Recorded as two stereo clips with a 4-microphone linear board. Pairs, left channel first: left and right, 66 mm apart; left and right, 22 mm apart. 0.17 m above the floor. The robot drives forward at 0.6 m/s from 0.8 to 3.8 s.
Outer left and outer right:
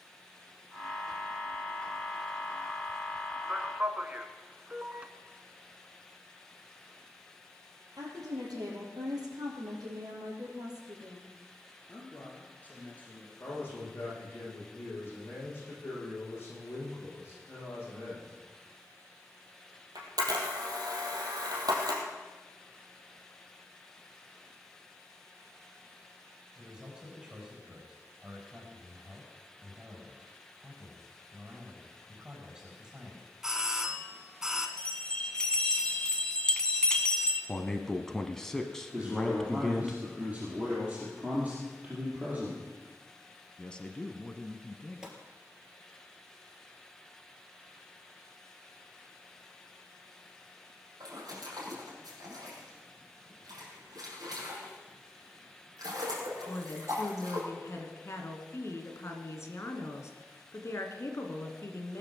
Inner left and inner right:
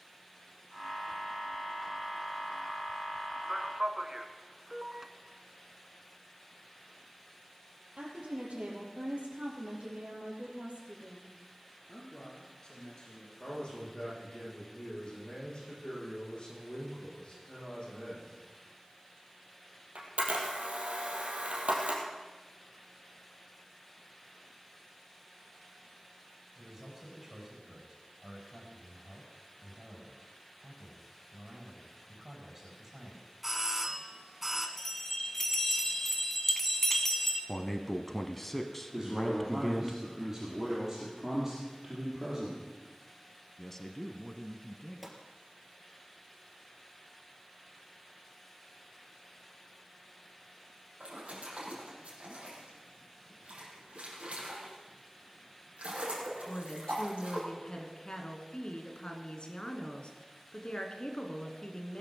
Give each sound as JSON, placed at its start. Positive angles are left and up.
{"t": 3.5, "sound": "a man speaking", "side_deg": -20, "distance_m": 1.3}
{"t": 8.0, "sound": "a woman speaking", "side_deg": -70, "distance_m": 4.5}
{"t": 11.9, "sound": "a man speaking", "side_deg": 25, "distance_m": 3.5}
{"t": 13.4, "sound": "a man speaking", "side_deg": 35, "distance_m": 8.0}
{"t": 19.9, "sound": "a camera shutter", "side_deg": -75, "distance_m": 3.5}
{"t": 26.6, "sound": "a man speaking", "side_deg": -10, "distance_m": 5.5}
{"t": 33.4, "sound": "a doorbell", "side_deg": -10, "distance_m": 1.6}
{"t": 34.8, "sound": "a bell", "side_deg": 15, "distance_m": 1.5}
{"t": 37.5, "sound": "a man speaking", "side_deg": 10, "distance_m": 1.0}
{"t": 38.9, "sound": "a man speaking", "side_deg": -20, "distance_m": 5.0}
{"t": 43.6, "sound": "a man speaking", "side_deg": 15, "distance_m": 1.0}
{"t": 45.0, "sound": "a gunshot", "side_deg": -10, "distance_m": 3.0}
{"t": 51.0, "sound": "a splash", "side_deg": -70, "distance_m": 5.0}
{"t": 56.5, "sound": "a woman speaking", "side_deg": 45, "distance_m": 2.0}